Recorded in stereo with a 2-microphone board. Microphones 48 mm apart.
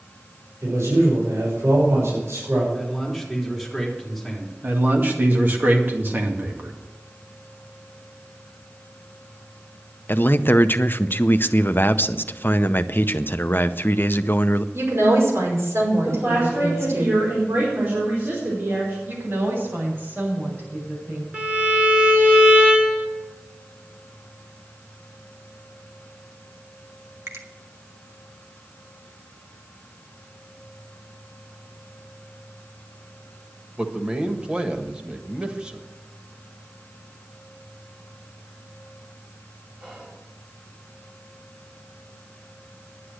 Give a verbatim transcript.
And as usual, they have twelve months of scrub. At lunch, these are scraped and sand. At lunch, these are scraped and sandpapered. At length, I returned from two weeks' leave of absence to find that my patrons had arrived three days ago in relief. You can always find someone to plaster it here, and brake pressure resisted the action. You can always find someone to give the thing. But the main plan is magnificent.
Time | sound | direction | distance
0.6 | a man speaking | 85° right | 6 m
2.7 | a man speaking | centre (ahead or behind) | 3.5 m
4.6 | a man speaking | 45° right (ahead or behind) | 2.5 m
10.1 | a man speaking | 50° left (ahead or behind) | 0.6 m
14.7 | a woman speaking | 80° right | 5 m
16.1 | a woman speaking | 50° right (ahead or behind) | 4.5 m
19.1 | a woman speaking | 55° right (ahead or behind) | 5.5 m
21.3 | a violin | 30° right (ahead or behind) | 2.5 m
27.3 | a finger snap | 75° right (ahead or behind) | 1.6 m
33.8 | a man speaking | 20° right (ahead or behind) | 1.5 m
39.8 | whispering | 15° right (ahead or behind) | 3.5 m